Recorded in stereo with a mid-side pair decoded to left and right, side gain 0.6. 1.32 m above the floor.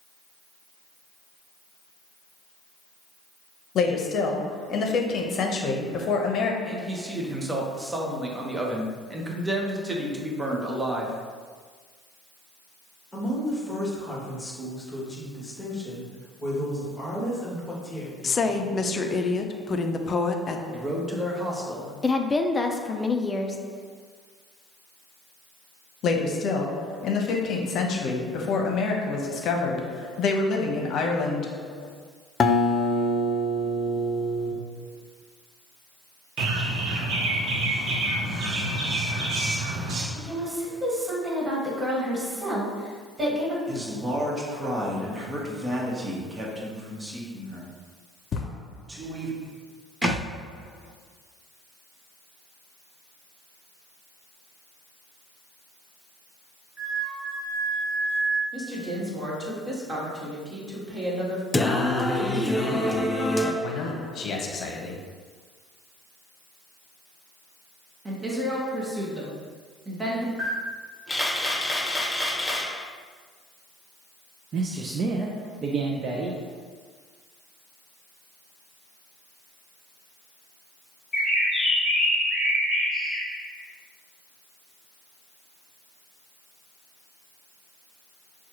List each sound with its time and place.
3.8 s a woman speaking: 50° left, 0.8 m
6.6 s a man speaking: 15° right, 1.0 m
13.1 s a woman speaking: 5° left, 2.0 m
18.2 s a woman speaking: 35° left, 0.5 m
20.7 s a man speaking: 15° right, 1.2 m
22.0 s a woman speaking: 15° left, 0.6 m
26.0 s a woman speaking: 55° left, 0.9 m
32.4 s a guitar: 35° left, 0.8 m
36.4 s a bird: 65° right, 1.0 m
40.1 s a woman speaking: 30° right, 1.9 m
43.7 s a man speaking: 25° right, 1.3 m
48.3 s writing: 40° left, 0.9 m
50.0 s a thud: 15° right, 2.0 m
56.8 s a flute: 10° right, 1.0 m
58.5 s a woman speaking: 20° right, 1.7 m
61.5 s singing: 15° left, 0.5 m
63.6 s a man speaking: 50° left, 0.9 m
68.0 s a woman speaking: 15° right, 1.1 m
70.4 s a camera shutter: 10° left, 1.5 m
74.5 s a man speaking: 40° right, 0.5 m
81.1 s a bird: 25° left, 1.9 m